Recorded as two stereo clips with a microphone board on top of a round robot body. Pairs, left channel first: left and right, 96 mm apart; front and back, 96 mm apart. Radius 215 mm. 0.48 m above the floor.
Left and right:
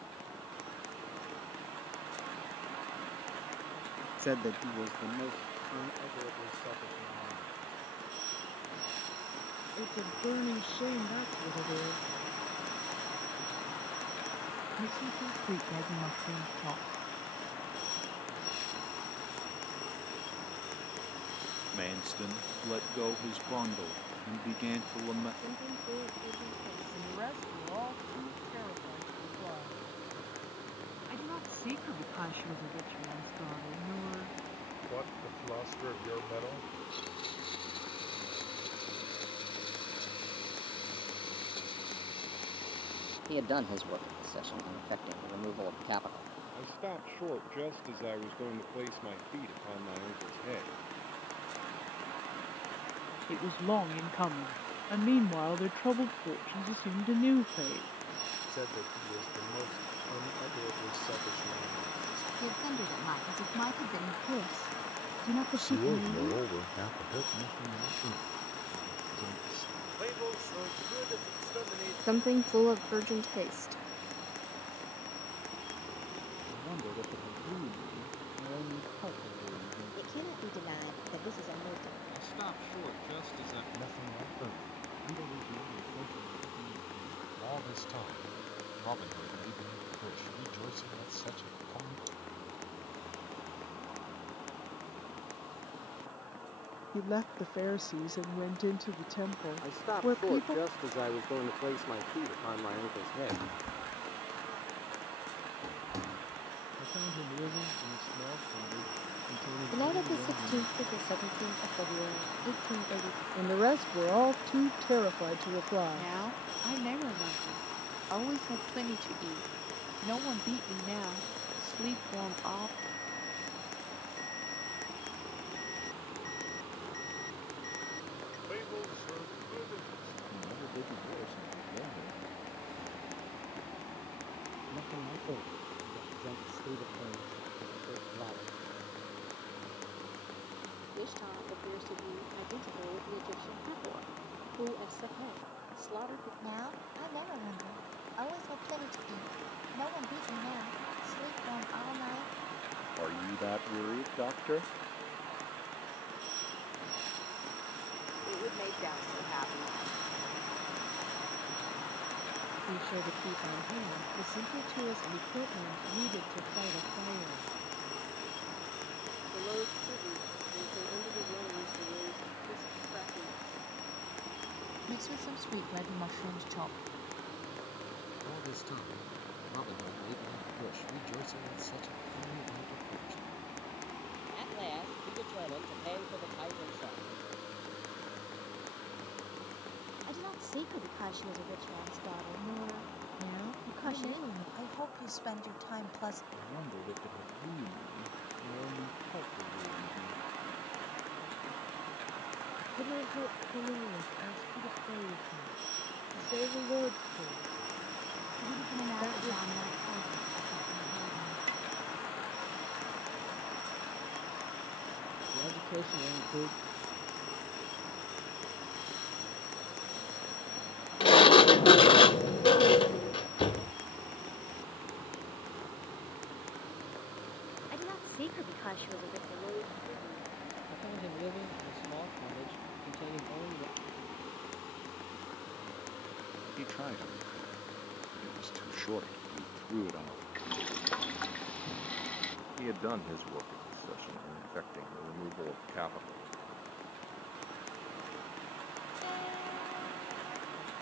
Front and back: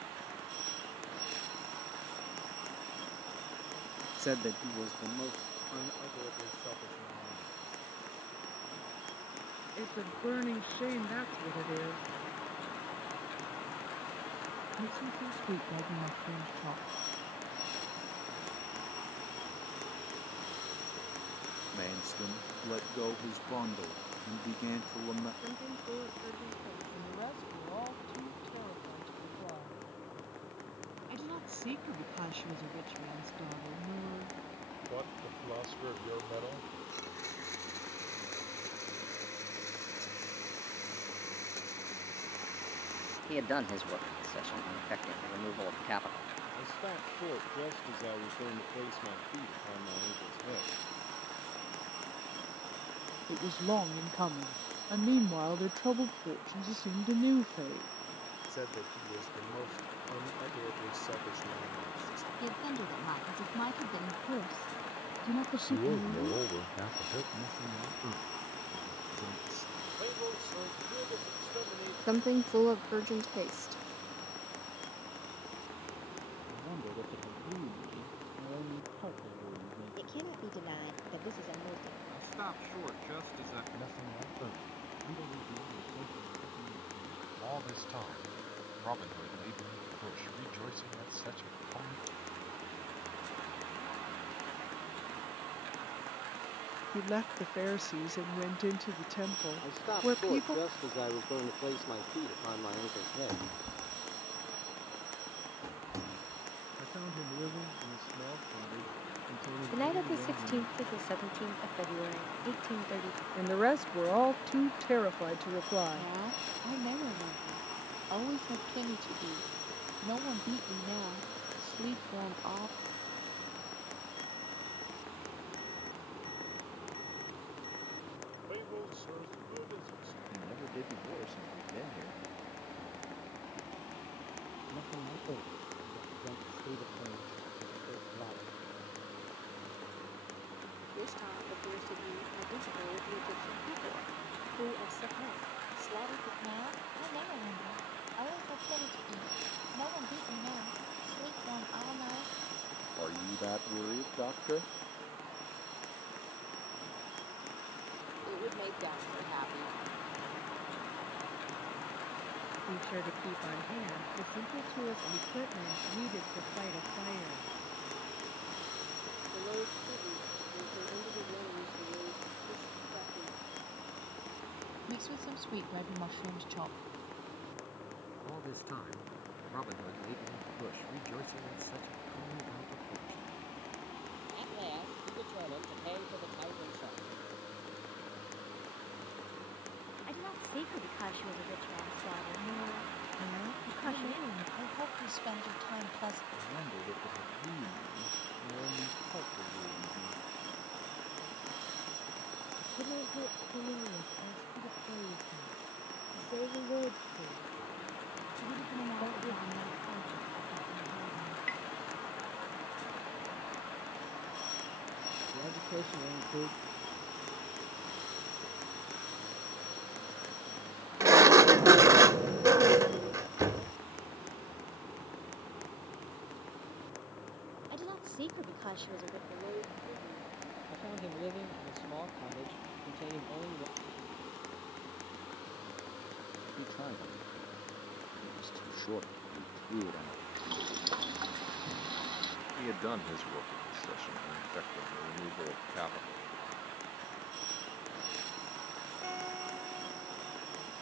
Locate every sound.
4.2 s a man speaking: 150° right; by 8.1 s 60° right
9.8 s a woman speaking: 75° left
14.8 s a woman speaking: 170° left
21.7 s a man speaking: 15° right
25.4 s a woman speaking: 105° right
26.9 s a woman speaking: 30° right
31.1 s a woman speaking: 160° right
34.9 s a man speaking: 150° left
36.9 s a blender: 60° left
43.3 s a man speaking: 75° right
46.5 s a man speaking: 15° right
53.3 s a woman speaking: 155° left
58.5 s a man speaking: 50° left
62.4 s a woman speaking: 40° left
64.2 s a woman speaking: 5° right
65.7 s a man speaking: 45° left
67.3 s a man speaking: 120° left
69.8 s a man speaking: 155° right
72.1 s a woman speaking: 140° right
76.5 s a man speaking: 155° right
80.0 s a woman speaking: 45° left
82.1 s a man speaking: 115° left
83.7 s a man speaking: 45° left
85.0 s a man speaking: 30° right
87.4 s a man speaking: 105° left
92.1 s scissors: 45° right
96.9 s a woman speaking: 90° left
99.6 s a man speaking: 35° left
103.3 s a cupboard door: 130° right
106.8 s a man speaking: 130° right
109.7 s a woman speaking: 80° left
113.3 s a woman speaking: 100° right
116.0 s a woman speaking: 170° right
122.8 s a ringtone: 30° left
128.5 s a man speaking: 165° left
130.3 s a man speaking: 90° left
134.7 s a man speaking: 40° right
140.9 s a woman speaking: 125° right
146.4 s a woman speaking: 140° right
153.0 s a man speaking: 25° left
158.3 s a woman speaking: 150° left
162.7 s a woman speaking: 75° right
169.3 s a woman speaking: 175° right
174.9 s a woman speaking: 140° right
178.2 s a man speaking: 70° left
184.3 s a man speaking: 175° left
190.1 s a woman speaking: 70° right
193.2 s a woman speaking: 135° left
194.6 s a woman speaking: 145° left
196.3 s a man speaking: 70° left
202.6 s a woman speaking: straight ahead
208.4 s a woman speaking: 15° right
211.5 s tapping: 75° right
215.3 s a man speaking: 135° right
221.0 s a sliding door: 120° left
227.7 s a woman speaking: 160° left
229.3 s a woman speaking: 160° left
230.7 s a man speaking: 95° left
233.8 s a finger snap: 120° right
236.6 s a man speaking: 10° right
240.3 s boiling: 165° left
242.6 s a man speaking: 100° right
249.0 s a guitar: 115° left